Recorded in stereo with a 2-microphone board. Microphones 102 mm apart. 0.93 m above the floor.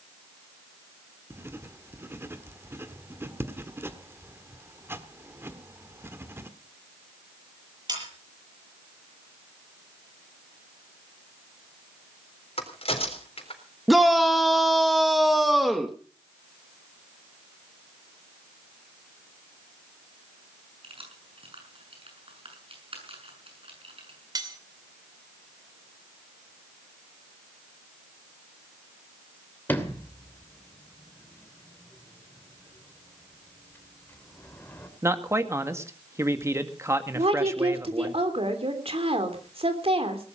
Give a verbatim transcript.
Gol! Not quite honest, he repeated, caught in a Why fresh wave of one. Why did you give to the ogre your child so fast?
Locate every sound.
1.3 s writing: 25° right (ahead or behind), 1.5 m
7.9 s sawing: 45° right (ahead or behind), 8 m
12.6 s a crack: 70° left (ahead or behind), 3.5 m
13.9 s a shout: centre (ahead or behind), 1.5 m
20.8 s keys jangling: 65° right (ahead or behind), 6.5 m
24.4 s cutlery clinking: 40° right (ahead or behind), 2.5 m
29.7 s a sliding door: 20° left (ahead or behind), 3 m
35.0 s a man speaking: 25° right (ahead or behind), 1.9 m
37.1 s a woman speaking: 70° right (ahead or behind), 3.5 m